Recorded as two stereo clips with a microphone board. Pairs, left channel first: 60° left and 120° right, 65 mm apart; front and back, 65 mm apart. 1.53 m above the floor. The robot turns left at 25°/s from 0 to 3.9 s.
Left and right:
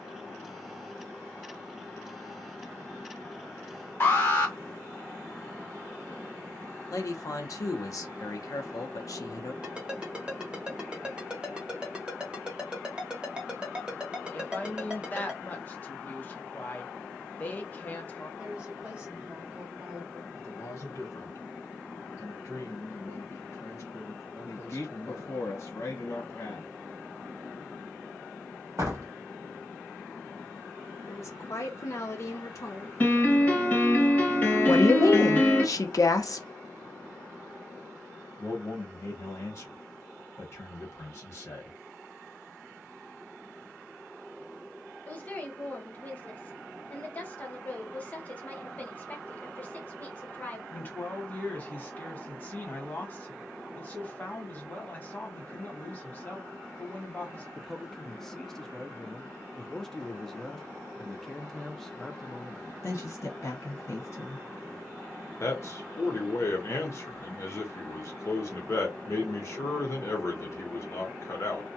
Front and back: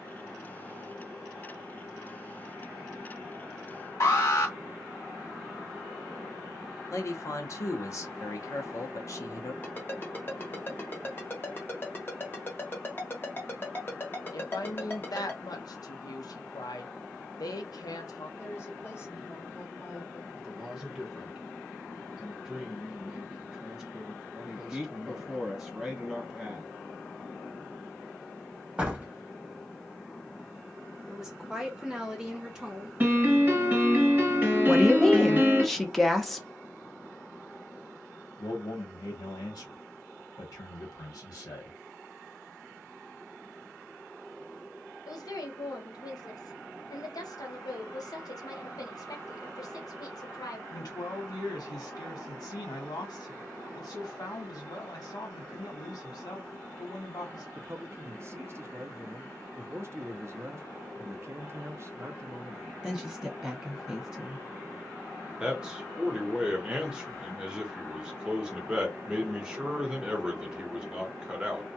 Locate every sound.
4.0 s an alarm: 15° left, 1.4 m
6.9 s a man speaking: 35° left, 0.6 m
9.6 s a ringtone: 50° right, 0.9 m
14.3 s a woman speaking: straight ahead, 0.5 m
18.4 s a woman speaking: 50° right, 0.8 m
20.3 s a man speaking: 100° left, 1.3 m
24.5 s a man speaking: 100° left, 1.3 m
28.8 s a door slam: 110° right, 0.9 m
31.1 s a woman speaking: 100° left, 0.9 m
33.0 s a piano: 120° left, 0.9 m
34.7 s a woman speaking: 90° left, 0.6 m
38.4 s a man speaking: 10° left, 1.2 m
45.1 s a woman speaking: 5° right, 0.9 m
50.7 s a man speaking: straight ahead, 1.1 m
57.5 s a man speaking: 140° left, 0.5 m
62.8 s a woman speaking: 100° left, 1.3 m
65.4 s a man speaking: 105° left, 0.9 m